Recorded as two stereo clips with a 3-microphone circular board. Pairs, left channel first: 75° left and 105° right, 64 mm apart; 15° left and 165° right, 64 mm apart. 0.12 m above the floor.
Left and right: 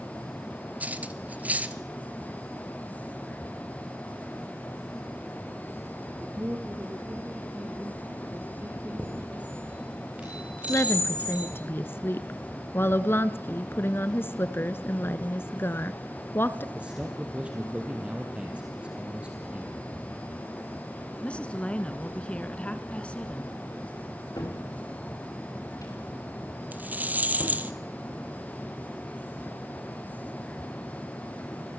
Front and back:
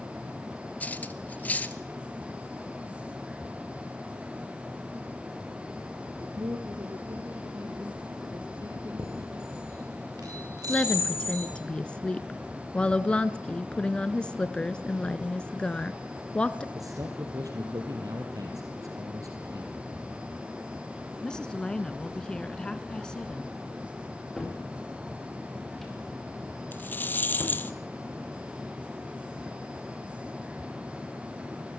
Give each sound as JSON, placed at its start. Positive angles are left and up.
{"t": 0.8, "sound": "cutlery clinking", "azimuth_deg": -45, "distance_m": 1.1}
{"t": 6.2, "sound": "a man speaking", "azimuth_deg": -160, "distance_m": 3.5}
{"t": 9.0, "sound": "a chime", "azimuth_deg": -170, "distance_m": 9.0}
{"t": 10.7, "sound": "a woman speaking", "azimuth_deg": 75, "distance_m": 1.3}
{"t": 16.8, "sound": "a man speaking", "azimuth_deg": -175, "distance_m": 3.5}
{"t": 21.2, "sound": "a woman speaking", "azimuth_deg": 60, "distance_m": 1.2}
{"t": 24.4, "sound": "a cupboard door", "azimuth_deg": 100, "distance_m": 5.5}
{"t": 26.7, "sound": "a rattle", "azimuth_deg": -45, "distance_m": 1.2}